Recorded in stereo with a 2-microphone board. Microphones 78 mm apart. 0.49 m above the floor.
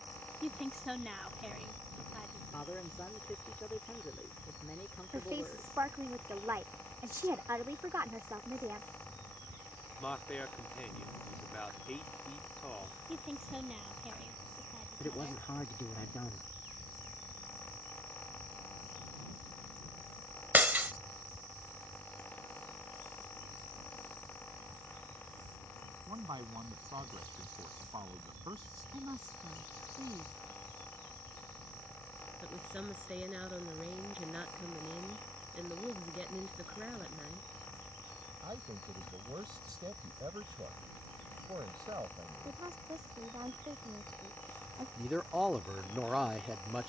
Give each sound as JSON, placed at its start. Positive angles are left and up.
{"t": 0.4, "sound": "a woman speaking", "side_deg": 0}
{"t": 2.5, "sound": "a man speaking", "side_deg": 20}
{"t": 5.1, "sound": "a woman speaking", "side_deg": -35}
{"t": 10.0, "sound": "a man speaking", "side_deg": 15}
{"t": 13.1, "sound": "a woman speaking", "side_deg": -5}
{"t": 15.0, "sound": "a man speaking", "side_deg": 30}
{"t": 20.5, "sound": "breaking glass", "side_deg": -25}
{"t": 26.1, "sound": "a man speaking", "side_deg": -70}
{"t": 28.9, "sound": "a woman speaking", "side_deg": -50}
{"t": 32.4, "sound": "a woman speaking", "side_deg": -15}
{"t": 38.4, "sound": "a man speaking", "side_deg": -60}
{"t": 42.5, "sound": "a woman speaking", "side_deg": -55}
{"t": 45.0, "sound": "a man speaking", "side_deg": -5}